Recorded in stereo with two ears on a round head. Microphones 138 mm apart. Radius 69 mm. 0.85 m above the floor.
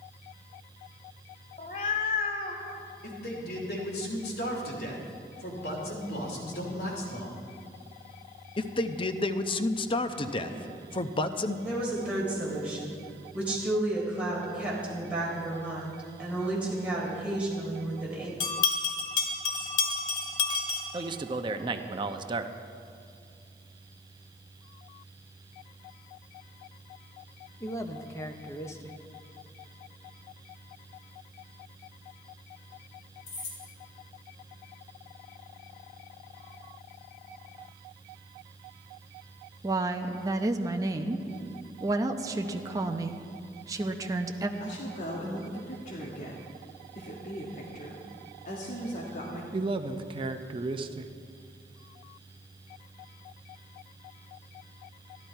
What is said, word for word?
If they did, they would soon starve to death, for buds and blossoms don't last long. If they did, they would soon starve to death, for buds and... There was a third solution, which Julia Cloud kept in the back of her mind, and only took out occasionally with an ape. I used to go there at night when all is dark. Eleventh characteristic. Why, that is my name. What else should you call me? She returned every... I should go and look at the picture again, if it be a picture, as soon as I've got my... Eleventh characteristic.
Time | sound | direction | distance
1.6 | a cat meowing | 45° left (ahead or behind) | 0.9 m
3.0 | a man speaking | 70° left (ahead or behind) | 3 m
8.6 | a man speaking | 35° left (ahead or behind) | 0.6 m
11.7 | a woman speaking | 5° right (ahead or behind) | 4 m
18.4 | a bell | 55° left (ahead or behind) | 1.5 m
20.9 | a man speaking | 30° right (ahead or behind) | 0.7 m
27.6 | a man speaking | 20° left (ahead or behind) | 0.7 m
33.3 | keys jangling | 60° left (ahead or behind) | 3 m
39.6 | a woman speaking | 20° right (ahead or behind) | 0.7 m
44.6 | a woman speaking | 50° left (ahead or behind) | 1.6 m
49.5 | a man speaking | 35° right (ahead or behind) | 0.6 m